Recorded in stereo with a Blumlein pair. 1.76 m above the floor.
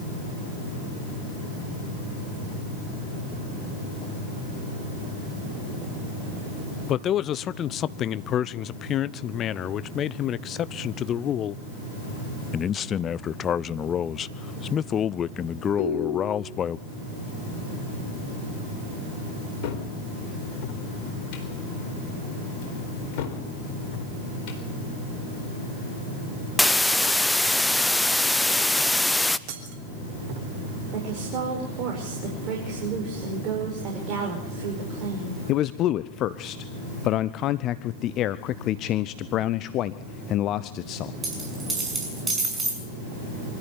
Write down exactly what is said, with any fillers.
But there was a certain something in Pershing's appearance and manner which made him an exception to the rule. An instant after Tarzan arose, Smith Oldwick and the girl were aroused by a like a stalled horse that breaks loose and goes at a gallop through the plain. It was blue at first, but on contact with the air quickly changed to brownish white and lost itself.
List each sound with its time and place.
6.9 s a man speaking: 30° left, 0.7 m
12.5 s a man speaking: 25° left, 0.6 m
15.8 s a ringtone: 50° left, 7.5 m
19.6 s a cupboard door: 45° left, 4 m
26.6 s a hiss: 5° left, 0.7 m
29.5 s breaking glass: 45° right, 3.5 m
30.9 s a woman speaking: 35° right, 6 m
35.5 s a man speaking: 35° left, 0.7 m
41.2 s a dropped coin: 15° right, 6.5 m